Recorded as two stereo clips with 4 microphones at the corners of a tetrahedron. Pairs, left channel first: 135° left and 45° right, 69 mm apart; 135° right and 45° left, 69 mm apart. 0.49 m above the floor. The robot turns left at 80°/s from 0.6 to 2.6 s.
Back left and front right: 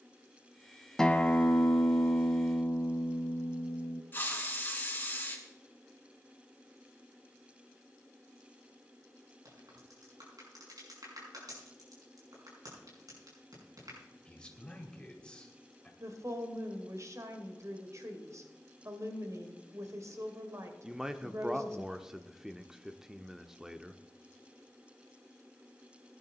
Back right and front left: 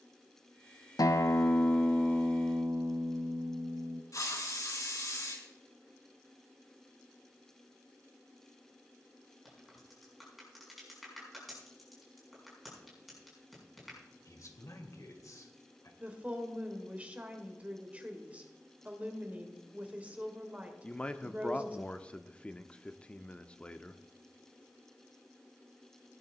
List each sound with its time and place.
1.0 s a guitar: 145° right, 0.8 m; by 4.0 s 90° left, 0.8 m
4.1 s a hiss: 165° right, 3.5 m
9.4 s a crack: 45° right, 5.5 m
14.2 s a man speaking: 150° right, 2.5 m
16.0 s a woman speaking: 20° right, 1.9 m
20.8 s a man speaking: 110° right, 0.7 m